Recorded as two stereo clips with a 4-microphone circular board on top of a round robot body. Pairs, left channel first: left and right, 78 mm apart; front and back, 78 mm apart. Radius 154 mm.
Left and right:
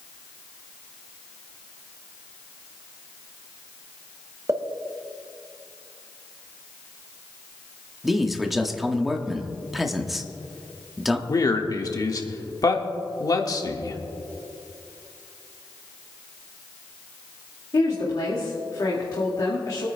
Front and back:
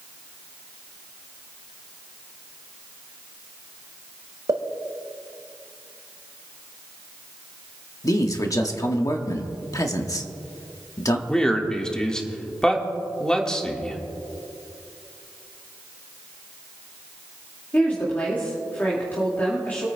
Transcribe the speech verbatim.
These were just common workmen, peasants. Dumb Weird beasties, but let's see. Here's the place, Frank told them a short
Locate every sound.
4.5 s a pop: 145° right, 1.2 m
8.0 s a man speaking: straight ahead, 1.4 m
11.3 s a man speaking: 80° left, 1.7 m
17.7 s a woman speaking: 65° left, 2.5 m